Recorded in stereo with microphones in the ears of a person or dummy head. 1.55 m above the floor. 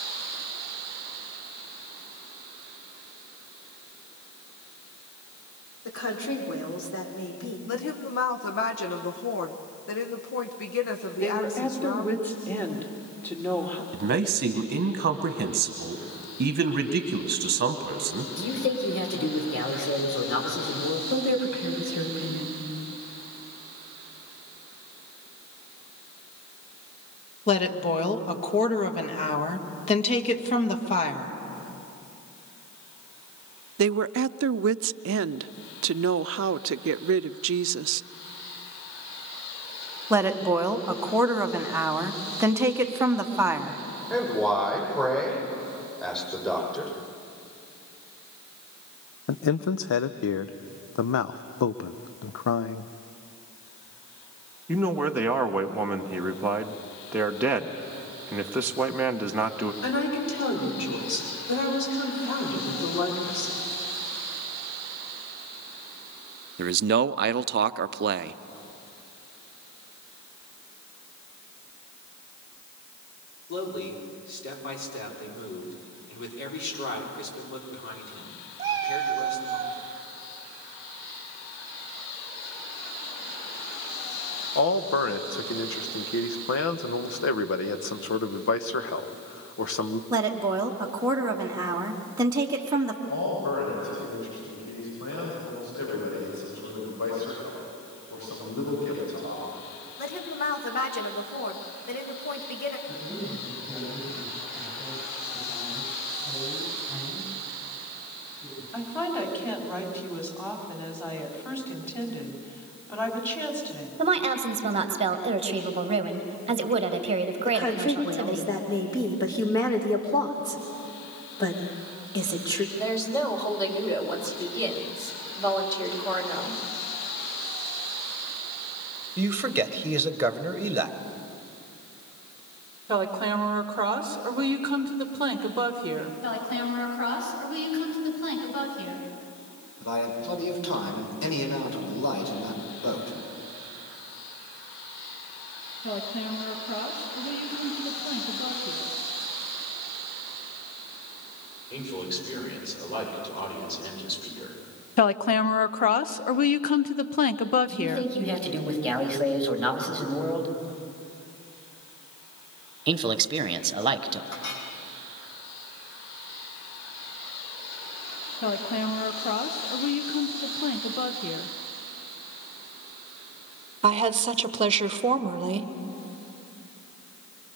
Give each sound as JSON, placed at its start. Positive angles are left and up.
{"t": 5.8, "sound": "a woman speaking", "side_deg": 75, "distance_m": 4.5}
{"t": 7.7, "sound": "a woman speaking", "side_deg": 60, "distance_m": 1.2}
{"t": 11.2, "sound": "a woman speaking", "side_deg": 10, "distance_m": 2.0}
{"t": 13.9, "sound": "a man speaking", "side_deg": -50, "distance_m": 1.3}
{"t": 18.4, "sound": "a man speaking", "side_deg": 75, "distance_m": 4.0}
{"t": 21.1, "sound": "a woman speaking", "side_deg": 55, "distance_m": 5.0}
{"t": 27.5, "sound": "a woman speaking", "side_deg": 35, "distance_m": 1.7}
{"t": 33.8, "sound": "a woman speaking", "side_deg": -75, "distance_m": 0.5}
{"t": 40.1, "sound": "a woman speaking", "side_deg": -10, "distance_m": 1.1}
{"t": 44.1, "sound": "a man speaking", "side_deg": 5, "distance_m": 8.5}
{"t": 49.3, "sound": "a man speaking", "side_deg": 70, "distance_m": 0.6}
{"t": 54.7, "sound": "a man speaking", "side_deg": -5, "distance_m": 0.7}
{"t": 59.8, "sound": "a woman speaking", "side_deg": 75, "distance_m": 5.0}
{"t": 66.6, "sound": "a man speaking", "side_deg": -55, "distance_m": 0.5}
{"t": 73.5, "sound": "a man speaking", "side_deg": 65, "distance_m": 5.0}
{"t": 78.6, "sound": "a cat meowing", "side_deg": -15, "distance_m": 1.4}
{"t": 84.5, "sound": "a man speaking", "side_deg": 60, "distance_m": 1.3}
{"t": 90.1, "sound": "a woman speaking", "side_deg": -15, "distance_m": 1.2}
{"t": 93.1, "sound": "a man speaking", "side_deg": 80, "distance_m": 8.5}
{"t": 100.0, "sound": "a woman speaking", "side_deg": 45, "distance_m": 2.5}
{"t": 102.9, "sound": "a man speaking", "side_deg": 15, "distance_m": 9.0}
{"t": 108.7, "sound": "a woman speaking", "side_deg": 10, "distance_m": 4.5}
{"t": 114.0, "sound": "a woman speaking", "side_deg": -30, "distance_m": 1.8}
{"t": 117.5, "sound": "a woman speaking", "side_deg": 15, "distance_m": 2.5}
{"t": 122.8, "sound": "a woman speaking", "side_deg": 15, "distance_m": 3.5}
{"t": 129.2, "sound": "a man speaking", "side_deg": -15, "distance_m": 1.5}
{"t": 132.9, "sound": "a woman speaking", "side_deg": -20, "distance_m": 1.7}
{"t": 136.2, "sound": "a woman speaking", "side_deg": 85, "distance_m": 8.0}
{"t": 139.8, "sound": "a man speaking", "side_deg": 75, "distance_m": 4.5}
{"t": 145.8, "sound": "a woman speaking", "side_deg": 50, "distance_m": 2.0}
{"t": 151.7, "sound": "a man speaking", "side_deg": 30, "distance_m": 8.0}
{"t": 155.0, "sound": "a woman speaking", "side_deg": 40, "distance_m": 0.6}
{"t": 157.7, "sound": "a man speaking", "side_deg": 10, "distance_m": 3.5}
{"t": 162.9, "sound": "a man speaking", "side_deg": -30, "distance_m": 1.2}
{"t": 164.3, "sound": "a clink", "side_deg": 65, "distance_m": 5.0}
{"t": 168.4, "sound": "a woman speaking", "side_deg": 40, "distance_m": 0.8}
{"t": 173.8, "sound": "a woman speaking", "side_deg": -35, "distance_m": 0.9}